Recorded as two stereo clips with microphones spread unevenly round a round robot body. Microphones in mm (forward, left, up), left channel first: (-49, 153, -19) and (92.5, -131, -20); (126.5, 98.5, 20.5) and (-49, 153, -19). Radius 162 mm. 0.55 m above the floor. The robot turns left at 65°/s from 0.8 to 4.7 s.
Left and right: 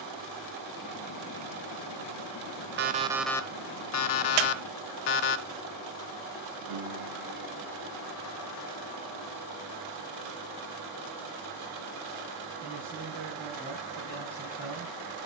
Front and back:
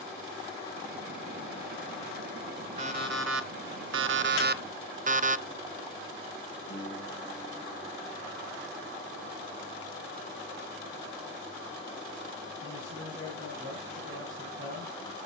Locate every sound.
2.8 s an alarm clock: 125° right, 0.8 m; by 5.4 s 110° left, 0.8 m
4.4 s a squeak: 65° right, 1.1 m; by 4.5 s 75° right, 1.1 m
6.7 s a piano: 95° right, 0.8 m
12.6 s a man speaking: 165° right, 5 m